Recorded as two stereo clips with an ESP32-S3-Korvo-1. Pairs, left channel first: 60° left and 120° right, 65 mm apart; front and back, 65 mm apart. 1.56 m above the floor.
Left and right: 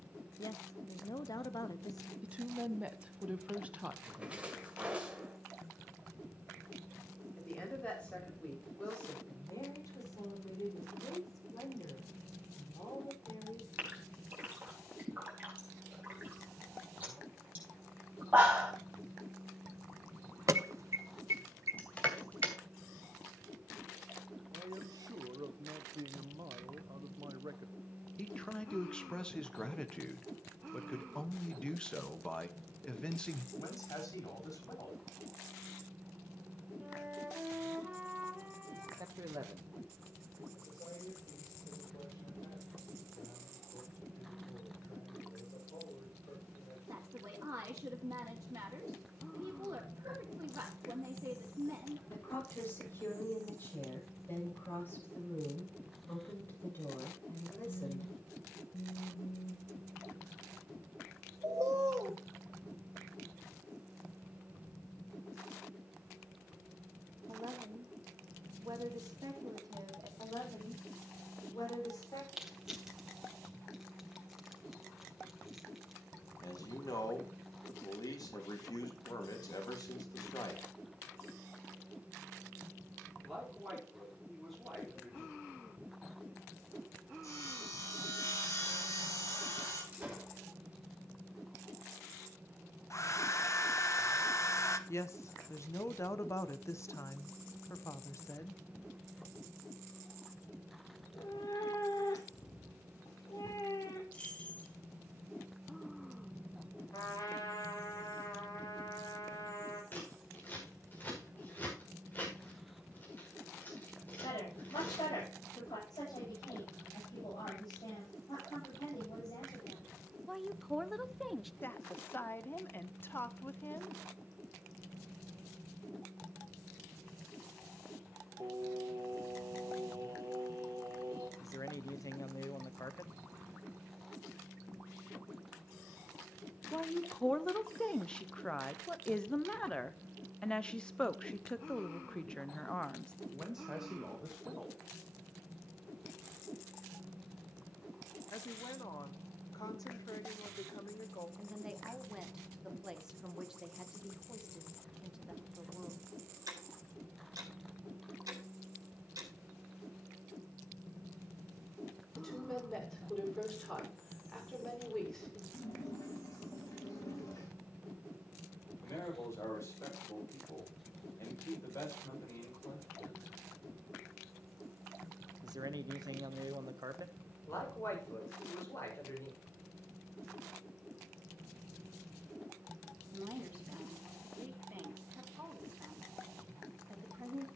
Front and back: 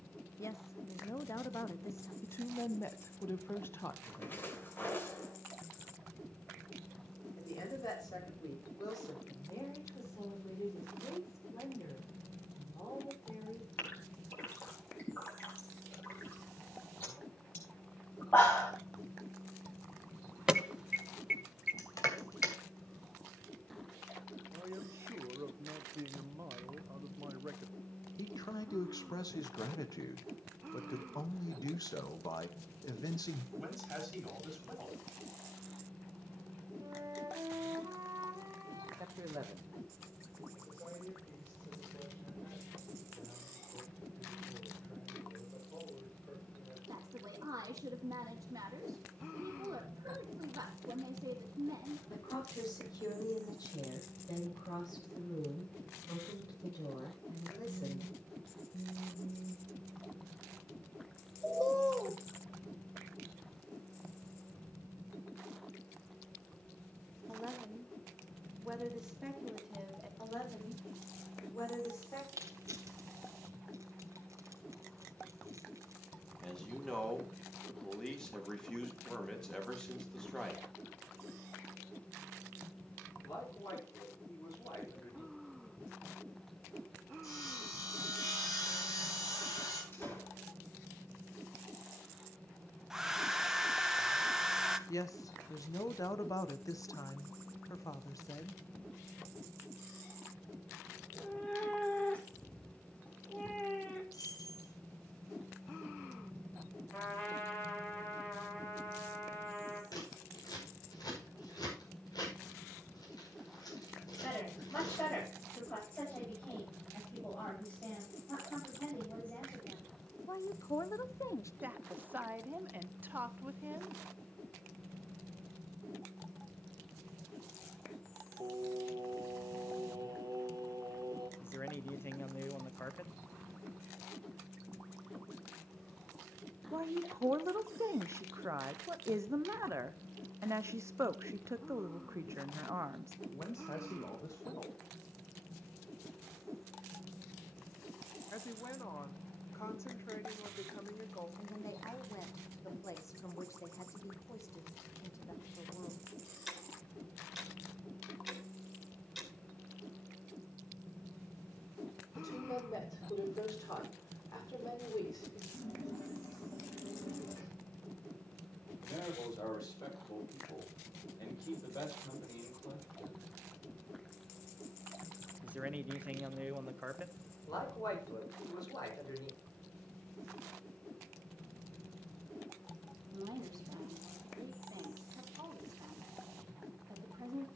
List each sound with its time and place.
0.4 s a woman speaking: 40° left, 0.6 m
2.2 s a woman speaking: 50° right, 1.0 m
4.0 s a splash: 50° right, 2 m
7.4 s a woman speaking: 10° right, 5.5 m
9.3 s a woman speaking: 35° left, 5 m
13.8 s a gasp: 55° right, 5 m
20.5 s an alarm: 105° right, 0.7 m
21.8 s crushing: 5° right, 2.5 m
24.5 s a man speaking: 135° right, 0.8 m
28.2 s a man speaking: 15° right, 1.3 m
33.5 s a man speaking: 85° left, 4 m
36.8 s a flute: 175° left, 3 m
39.0 s a man speaking: 150° right, 1.0 m
40.5 s a man speaking: 60° left, 6 m
46.9 s a woman speaking: 155° right, 2 m
52.1 s a woman speaking: 5° left, 7.5 m
57.7 s a phone buzzing: 20° left, 9.5 m
61.4 s a bird: 80° right, 3 m
67.3 s a woman speaking: 100° right, 2.5 m
70.2 s a woman speaking: 40° left, 6.5 m
72.4 s crushing: 160° left, 2 m
76.4 s a man speaking: 80° left, 3 m
83.2 s a man speaking: 25° right, 4.5 m
87.2 s sawing: 30° left, 7.5 m
89.9 s a door slam: 50° right, 6 m
92.9 s a hair dryer: 95° left, 1.0 m
94.9 s a woman speaking: 20° left, 0.8 m
101.0 s a cat meowing: 70° left, 3 m
104.1 s keys jangling: 10° right, 3 m
106.9 s a trumpet: 50° left, 5.5 m
109.9 s scissors: straight ahead, 5.5 m
114.2 s a woman speaking: 60° left, 8 m
115.9 s a woman speaking: 65° left, 8 m
120.3 s a woman speaking: 30° right, 0.7 m
121.6 s a woman speaking: 120° left, 0.8 m
128.4 s singing: 155° right, 1.6 m
131.4 s a man speaking: 45° left, 0.6 m
136.7 s a woman speaking: 135° left, 0.9 m
143.3 s a man speaking: 35° right, 1.4 m
148.3 s a woman speaking: 45° left, 1.1 m
151.4 s a woman speaking: 40° right, 1.4 m
156.5 s ticking: 90° right, 3 m
162.2 s a woman speaking: 20° right, 6 m
165.5 s a splash: 30° left, 6.5 m
168.8 s a man speaking: 20° left, 7.5 m
175.4 s a man speaking: 115° right, 1.0 m
177.5 s a man speaking: 15° left, 5 m
183.1 s a woman speaking: 160° right, 3 m